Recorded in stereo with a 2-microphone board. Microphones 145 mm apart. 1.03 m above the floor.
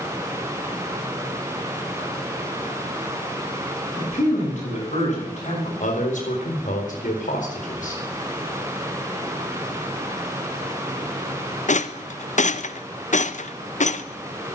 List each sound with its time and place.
4.0 s a man speaking: 55° left (ahead or behind), 8 m
5.8 s a man speaking: 65° left (ahead or behind), 4 m
11.7 s a rattle: 55° left (ahead or behind), 0.6 m